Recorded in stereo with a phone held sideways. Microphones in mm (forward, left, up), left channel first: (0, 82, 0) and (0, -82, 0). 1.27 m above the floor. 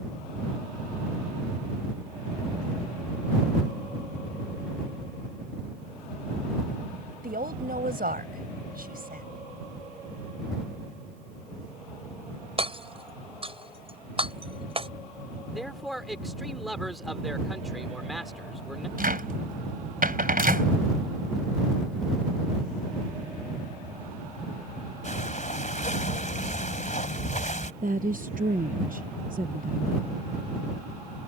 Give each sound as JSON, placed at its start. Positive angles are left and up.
{"t": 7.2, "sound": "a woman speaking", "side_deg": -75}
{"t": 12.6, "sound": "hammering", "side_deg": -40}
{"t": 15.5, "sound": "a man speaking", "side_deg": 0}
{"t": 19.0, "sound": "a cupboard door", "side_deg": -70}
{"t": 25.0, "sound": "breathing", "side_deg": 55}
{"t": 27.8, "sound": "a woman speaking", "side_deg": -65}